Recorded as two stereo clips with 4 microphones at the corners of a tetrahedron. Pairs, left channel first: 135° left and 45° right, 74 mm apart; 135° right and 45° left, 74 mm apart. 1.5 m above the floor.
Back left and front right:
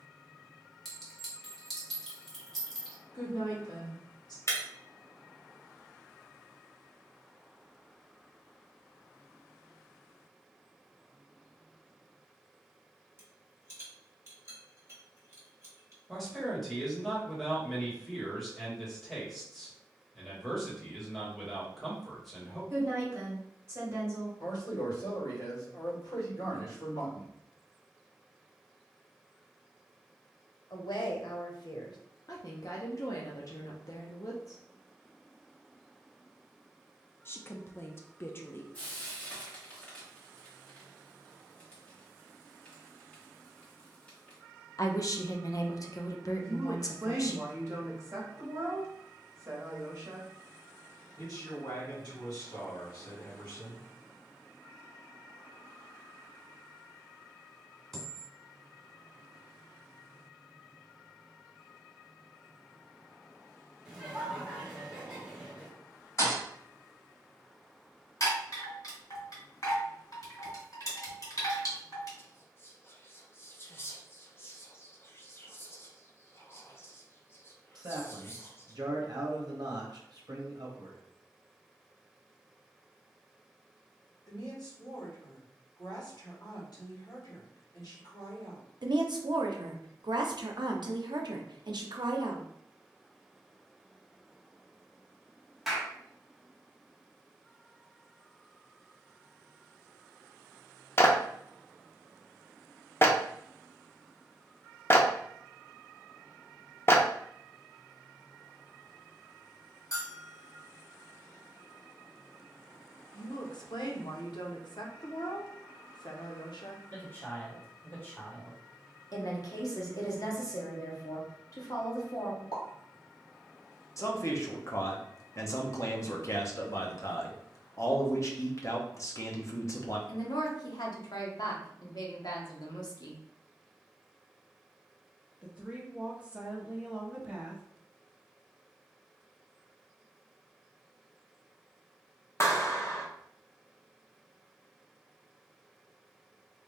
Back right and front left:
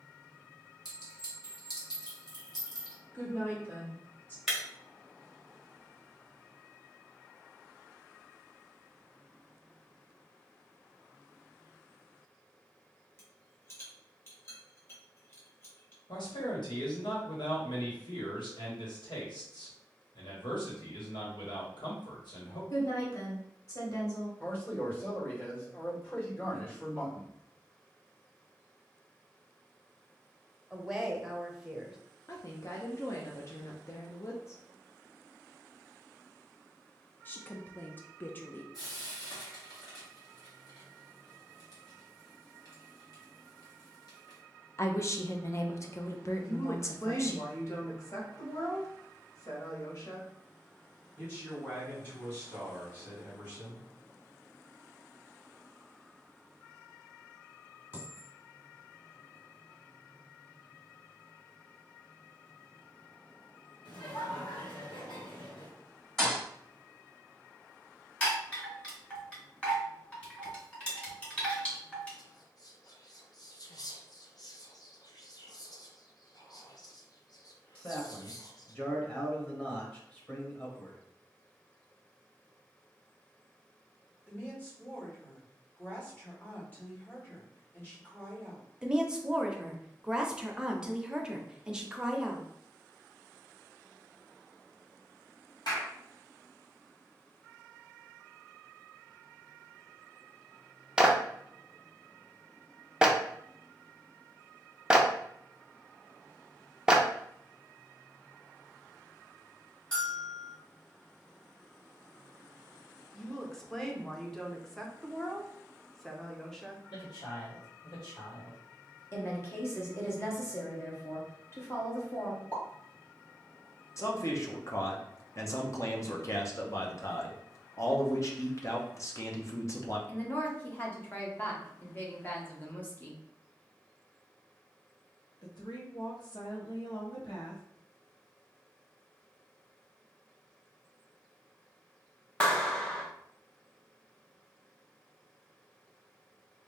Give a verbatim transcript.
Good night then. Prosperity is not without many fears and distastes, and adversity is not without comforts and hope. Good night then, said Denzel. Parsley or celery heads are a pretty garnish for mutton. Away our fears. I think I'd enjoy another turn up there in the woods. She complained bitterly. I wish she had been able to go to Burton once a week. Explain why you don't accept the world, said Alyosha. Hitch your wagon to a star, said Emerson. Sapling, jarred out of the notch, springing upward. The man swore at her, grasped her arm till he hurt her, and she cried out. The man swore at her, grasped her arm till he hurt her, and she cried out. Explain why you don't accept the world, said Alyosha. Like a child, like a child. In many cases, it is necessary, therefore, to follow the form. Some fish were caught, and some clams were cast up by the tide, all of which eked out the scanty food supply. In the north, he had to drive back, invading bands of the Muski. The three walked silently along the path.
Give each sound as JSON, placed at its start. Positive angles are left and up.
{"t": 0.8, "sound": "a clink", "azimuth_deg": -140, "distance_m": 1.6}
{"t": 3.1, "sound": "a woman speaking", "azimuth_deg": 160, "distance_m": 1.9}
{"t": 4.5, "sound": "breaking glass", "azimuth_deg": 130, "distance_m": 1.3}
{"t": 13.2, "sound": "a rattle", "azimuth_deg": -90, "distance_m": 1.2}
{"t": 16.1, "sound": "a man speaking", "azimuth_deg": -135, "distance_m": 1.6}
{"t": 22.7, "sound": "a woman speaking", "azimuth_deg": -100, "distance_m": 1.5}
{"t": 24.4, "sound": "a man speaking", "azimuth_deg": 155, "distance_m": 1.9}
{"t": 30.7, "sound": "a woman speaking", "azimuth_deg": 125, "distance_m": 0.9}
{"t": 32.3, "sound": "a woman speaking", "azimuth_deg": 175, "distance_m": 0.6}
{"t": 37.2, "sound": "a woman speaking", "azimuth_deg": 175, "distance_m": 0.5}
{"t": 38.7, "sound": "frying", "azimuth_deg": -155, "distance_m": 1.6}
{"t": 44.8, "sound": "a woman speaking", "azimuth_deg": 175, "distance_m": 0.6}
{"t": 46.4, "sound": "a woman speaking", "azimuth_deg": -95, "distance_m": 1.3}
{"t": 51.2, "sound": "a man speaking", "azimuth_deg": 165, "distance_m": 2.0}
{"t": 57.9, "sound": "a dropped coin", "azimuth_deg": 65, "distance_m": 1.4}
{"t": 63.9, "sound": "laughter", "azimuth_deg": -125, "distance_m": 1.4}
{"t": 66.2, "sound": "a thud", "azimuth_deg": 140, "distance_m": 1.6}
{"t": 68.2, "sound": "a chime", "azimuth_deg": 155, "distance_m": 2.0}
{"t": 72.2, "sound": "whispering", "azimuth_deg": -165, "distance_m": 0.9}
{"t": 77.8, "sound": "a man speaking", "azimuth_deg": -75, "distance_m": 1.0}
{"t": 84.3, "sound": "a woman speaking", "azimuth_deg": 160, "distance_m": 1.8}
{"t": 88.8, "sound": "a woman speaking", "azimuth_deg": -35, "distance_m": 0.7}
{"t": 95.7, "sound": "a clap", "azimuth_deg": -130, "distance_m": 1.4}
{"t": 101.0, "sound": "a clap", "azimuth_deg": 115, "distance_m": 0.5}
{"t": 109.9, "sound": "a bell", "azimuth_deg": 145, "distance_m": 1.5}
{"t": 113.1, "sound": "a woman speaking", "azimuth_deg": 140, "distance_m": 0.8}
{"t": 116.9, "sound": "a man speaking", "azimuth_deg": -160, "distance_m": 1.9}
{"t": 119.1, "sound": "a woman speaking", "azimuth_deg": 170, "distance_m": 1.1}
{"t": 122.5, "sound": "a pop", "azimuth_deg": 155, "distance_m": 1.3}
{"t": 124.0, "sound": "a man speaking", "azimuth_deg": 180, "distance_m": 0.8}
{"t": 130.1, "sound": "a woman speaking", "azimuth_deg": 160, "distance_m": 1.0}
{"t": 135.4, "sound": "a woman speaking", "azimuth_deg": -115, "distance_m": 1.1}
{"t": 142.4, "sound": "a clap", "azimuth_deg": 160, "distance_m": 0.8}